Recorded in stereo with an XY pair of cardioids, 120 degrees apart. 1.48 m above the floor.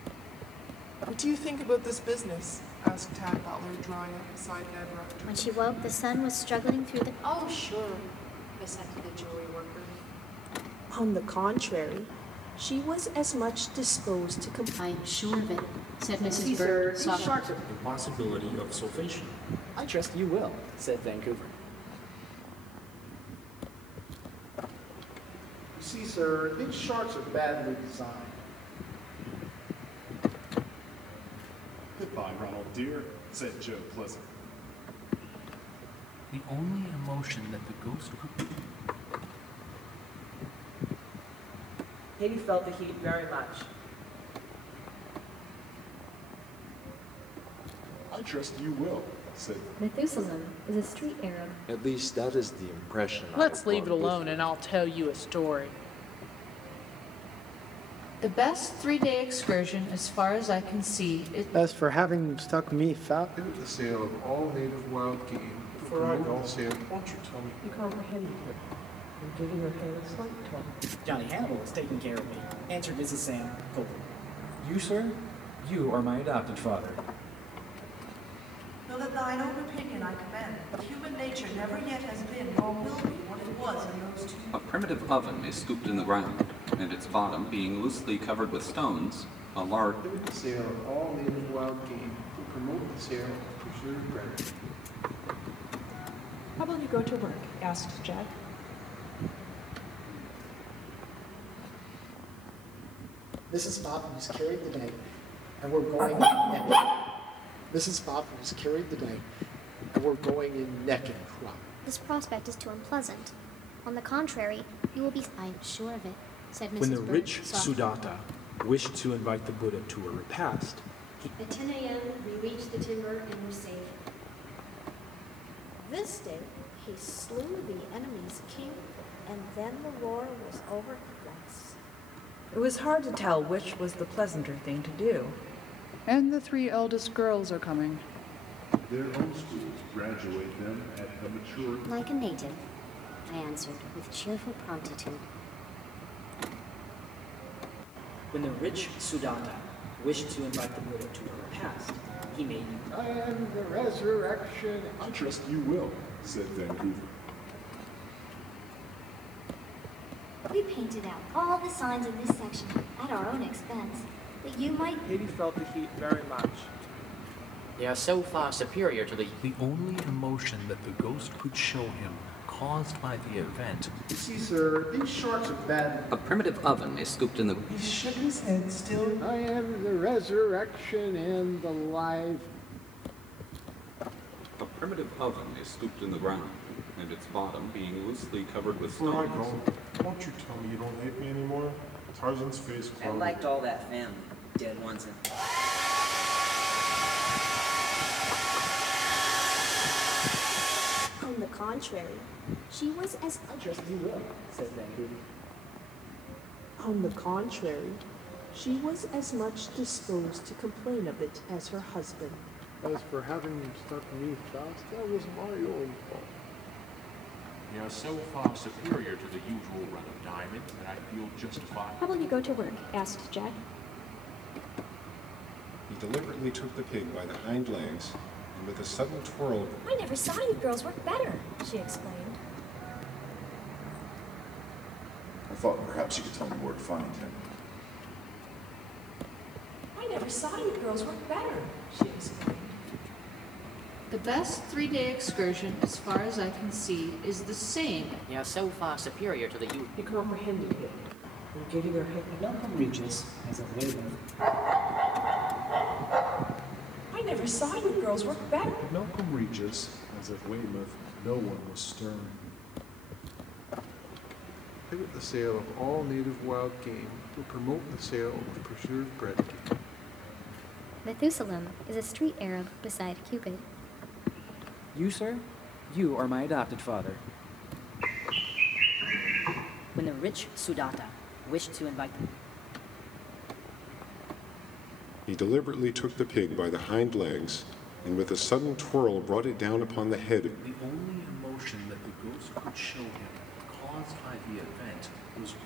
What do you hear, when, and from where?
1.1 s a woman speaking: 40° left, 0.8 m; by 5.4 s 15° right, 3.5 m
5.3 s a woman speaking: 70° left, 0.8 m
7.2 s a woman speaking: 20° right, 5 m
10.9 s a woman speaking: 25° right, 1.0 m
14.8 s a woman speaking: 5° right, 3 m
16.3 s a man speaking: 50° right, 4.5 m
17.7 s a man speaking: 10° right, 4.5 m
19.8 s a man speaking: 65° right, 1.1 m
25.8 s a man speaking: 60° right, 7.5 m
32.0 s a man speaking: 60° right, 3 m
36.3 s a man speaking: straight ahead, 1.8 m
38.4 s a thud: 55° right, 4 m
42.2 s a woman speaking: 70° right, 4.5 m
48.1 s a man speaking: 60° right, 3 m
49.8 s a woman speaking: 35° right, 1.6 m
51.7 s a man speaking: 10° left, 1.2 m
53.4 s a woman speaking: 50° left, 0.6 m
58.2 s a woman speaking: 45° left, 1.2 m
61.5 s a man speaking: 25° right, 0.6 m
63.4 s a man speaking: 50° right, 3.5 m
65.7 s a man speaking: 60° right, 6.5 m
67.6 s a woman speaking: 35° right, 2.5 m
71.0 s a man speaking: 65° right, 2.5 m
74.6 s a man speaking: 40° right, 2.0 m
78.9 s a woman speaking: 25° right, 8.5 m
84.5 s a man speaking: 10° right, 2.5 m
90.0 s a man speaking: 35° right, 8 m
96.6 s a woman speaking: 65° left, 1.7 m
103.5 s a man speaking: 55° right, 8 m
106.0 s a dog barking: 15° right, 3.5 m
107.7 s a man speaking: 50° right, 1.3 m
111.9 s a woman speaking: 70° right, 0.7 m
115.4 s a woman speaking: 5° right, 1.1 m
116.8 s a man speaking: 55° left, 0.8 m
121.4 s a woman speaking: 70° right, 9.5 m
125.8 s a woman speaking: 50° left, 1.8 m
132.5 s a woman speaking: 20° left, 1.1 m
136.1 s a woman speaking: 60° left, 0.5 m
138.9 s a man speaking: 50° right, 3.5 m
141.9 s a woman speaking: 15° left, 1.3 m
148.3 s a man speaking: 25° right, 6 m
152.9 s a man speaking: 60° right, 6.5 m
155.0 s a man speaking: 65° right, 3.5 m
160.5 s a woman speaking: 15° right, 4.5 m
165.1 s a woman speaking: 5° left, 0.9 m
167.8 s a man speaking: 50° right, 1.3 m
169.4 s a man speaking: 60° left, 1.0 m
174.1 s a man speaking: 50° right, 8 m
176.1 s a man speaking: 10° right, 1.4 m
177.7 s a woman speaking: 10° left, 3 m
179.2 s a man speaking: 5° left, 0.6 m
184.6 s a man speaking: 70° right, 1.1 m
188.8 s a man speaking: 50° right, 3 m
193.0 s a man speaking: 65° right, 4 m
195.2 s a hair dryer: 15° right, 1.1 m
201.2 s a woman speaking: 45° left, 1.2 m
203.5 s a man speaking: 40° right, 4.5 m
206.8 s a woman speaking: 40° right, 1.0 m
212.8 s a man speaking: 50° left, 0.7 m
217.7 s a man speaking: 35° right, 1.8 m
222.0 s a woman speaking: 50° left, 0.8 m
225.9 s a man speaking: 35° right, 1.9 m
229.9 s a woman speaking: 40° right, 1.1 m
235.5 s a man speaking: 30° right, 6.5 m
240.0 s a woman speaking: 55° right, 9.5 m
244.1 s a woman speaking: 35° right, 4 m
248.3 s a man speaking: 45° right, 1.2 m
250.0 s a woman speaking: 45° right, 5 m
252.3 s a man speaking: 20° right, 8.5 m
254.4 s a dog barking: 35° right, 7 m
257.1 s a woman speaking: 10° left, 2.5 m
258.8 s a man speaking: 65° left, 1.2 m
264.9 s a man speaking: 60° left, 0.9 m
271.1 s a woman speaking: 10° right, 0.7 m
274.9 s a man speaking: 25° left, 0.7 m
278.0 s a bird: 45° right, 5.5 m
280.0 s a man speaking: 60° left, 0.8 m
285.3 s a man speaking: 50° left, 0.8 m
290.6 s a man speaking: 60° right, 4 m